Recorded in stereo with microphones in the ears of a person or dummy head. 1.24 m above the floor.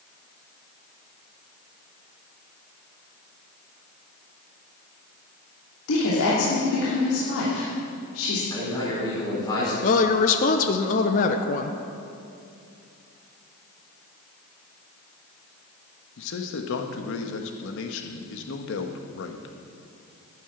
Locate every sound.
5.9 s a woman speaking: 90° left, 2.5 m
8.5 s a man speaking: 25° left (ahead or behind), 4.5 m
9.8 s a woman speaking: 40° left (ahead or behind), 0.7 m
16.2 s a man speaking: 70° left (ahead or behind), 1.2 m